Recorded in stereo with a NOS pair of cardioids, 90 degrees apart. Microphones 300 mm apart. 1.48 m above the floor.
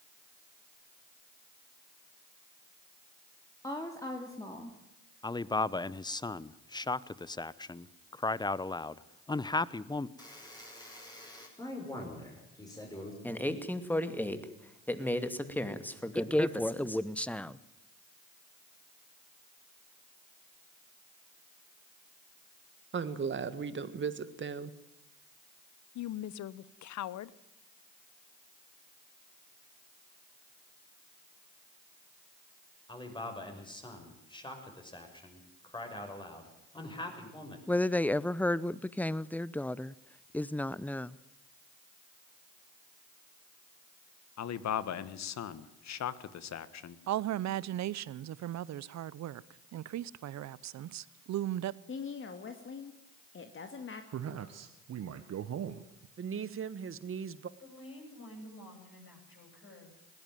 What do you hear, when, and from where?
3.6 s a woman speaking: 10° left, 2.5 m
5.2 s a man speaking: 15° left, 0.9 m
10.2 s a buzzer: 15° left, 7 m
11.6 s a man speaking: 10° left, 5.5 m
13.2 s a man speaking: 5° left, 2.5 m
16.1 s a man speaking: 5° left, 0.9 m
22.9 s a woman speaking: 40° right, 1.7 m
25.9 s a woman speaking: 70° left, 1.0 m
32.9 s a man speaking: 15° left, 6.5 m
37.7 s a woman speaking: 5° left, 0.6 m
44.4 s a man speaking: 60° left, 1.6 m
47.1 s a woman speaking: 65° right, 0.8 m
51.9 s a woman speaking: 40° left, 2 m
54.1 s a man speaking: 60° right, 1.4 m
56.2 s a woman speaking: 45° right, 1.3 m
57.6 s a woman speaking: 45° left, 9.5 m